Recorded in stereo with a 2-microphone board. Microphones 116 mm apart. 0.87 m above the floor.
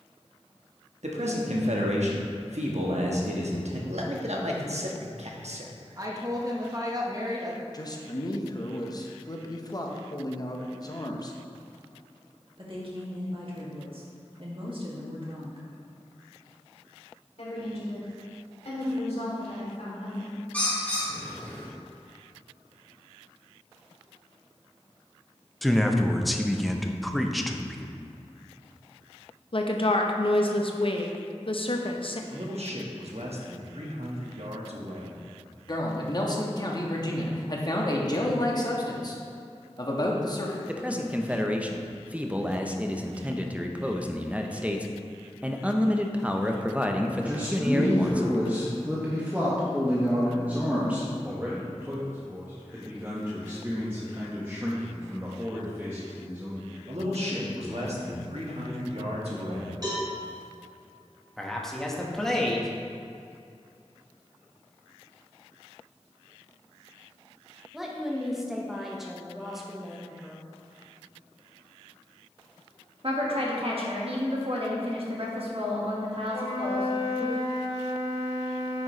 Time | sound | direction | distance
1.0 | a man speaking | 75° right (ahead or behind) | 1.0 m
3.9 | a man speaking | 70° right (ahead or behind) | 1.1 m
6.0 | a woman speaking | 30° right (ahead or behind) | 1.0 m
7.7 | a man speaking | 35° left (ahead or behind) | 0.8 m
12.6 | a woman speaking | 50° right (ahead or behind) | 1.7 m
17.4 | a woman speaking | 65° left (ahead or behind) | 2.5 m
20.5 | a bird | 10° left (ahead or behind) | 1.4 m
25.6 | a man speaking | centre (ahead or behind) | 0.6 m
29.5 | a woman speaking | 50° left (ahead or behind) | 0.7 m
32.3 | a man speaking | 65° right (ahead or behind) | 1.3 m
35.7 | a man speaking | 35° left (ahead or behind) | 1.2 m
40.7 | a man speaking | 10° right (ahead or behind) | 0.6 m
47.2 | a man speaking | 15° right (ahead or behind) | 1.2 m
51.2 | a man speaking | 20° right (ahead or behind) | 1.1 m
56.9 | a man speaking | 65° right (ahead or behind) | 1.8 m
59.8 | a cowbell | 35° right (ahead or behind) | 3 m
61.4 | a man speaking | 5° left (ahead or behind) | 1.1 m
67.7 | a woman speaking | 5° right (ahead or behind) | 0.9 m
73.0 | a woman speaking | 55° right (ahead or behind) | 1.5 m
76.3 | a flute | 65° left (ahead or behind) | 2.5 m